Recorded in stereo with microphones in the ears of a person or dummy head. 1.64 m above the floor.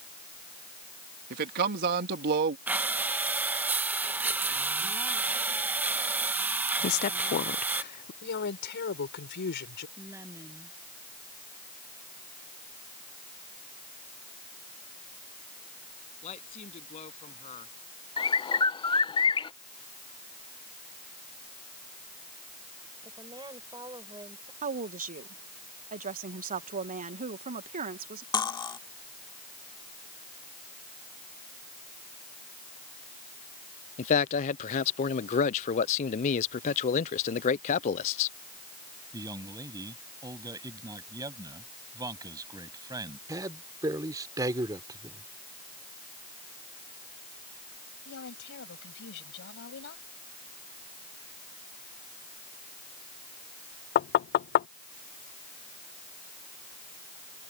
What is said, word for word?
If it comes on to blow... He stepped forward. We are in terrible confusion. Lemon. Light seemed to glow from her. If a man followed her... How old is you? Addressing himself to a man who, from appearance, was... In fact, I had perhaps borne him a grudge for what seemed to me his perpetual interest in the great capitalists. The young lady, Olga Ignatyevna, Vanka's great friend, had barely staggered up to them. We are in terrible confusion, John, are we not?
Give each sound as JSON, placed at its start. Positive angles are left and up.
{"t": 1.3, "sound": "a man speaking", "side_deg": -55}
{"t": 2.7, "sound": "breathing", "side_deg": -5}
{"t": 6.8, "sound": "a woman speaking", "side_deg": 45}
{"t": 8.2, "sound": "a woman speaking", "side_deg": 60}
{"t": 10.0, "sound": "a woman speaking", "side_deg": -15}
{"t": 16.2, "sound": "a woman speaking", "side_deg": 35}
{"t": 18.2, "sound": "a bird", "side_deg": 25}
{"t": 23.0, "sound": "a woman speaking", "side_deg": -25}
{"t": 24.6, "sound": "a woman speaking", "side_deg": -35}
{"t": 28.3, "sound": "cutlery clinking", "side_deg": 25}
{"t": 34.0, "sound": "a man speaking", "side_deg": 40}
{"t": 39.1, "sound": "a man speaking", "side_deg": -20}
{"t": 43.3, "sound": "a man speaking", "side_deg": -20}
{"t": 48.0, "sound": "a woman speaking", "side_deg": 70}
{"t": 54.0, "sound": "knocking", "side_deg": 50}